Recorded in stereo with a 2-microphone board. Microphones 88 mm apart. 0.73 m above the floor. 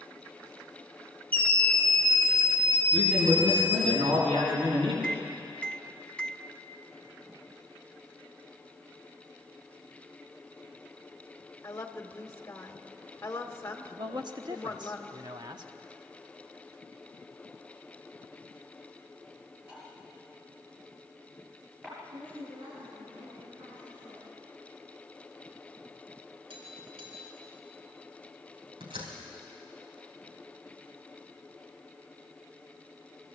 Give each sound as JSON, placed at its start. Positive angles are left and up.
{"t": 1.3, "sound": "a scream", "side_deg": 20, "distance_m": 1.6}
{"t": 2.9, "sound": "a man speaking", "side_deg": -75, "distance_m": 8.5}
{"t": 5.0, "sound": "a microwave", "side_deg": 10, "distance_m": 0.6}
{"t": 11.6, "sound": "a woman speaking", "side_deg": 30, "distance_m": 1.7}
{"t": 14.0, "sound": "a man speaking", "side_deg": -55, "distance_m": 1.2}
{"t": 19.7, "sound": "cutlery clinking", "side_deg": -10, "distance_m": 6.5}
{"t": 22.1, "sound": "a woman speaking", "side_deg": -60, "distance_m": 8.5}
{"t": 26.5, "sound": "tapping", "side_deg": -85, "distance_m": 5.0}
{"t": 28.8, "sound": "a door slam", "side_deg": -75, "distance_m": 4.0}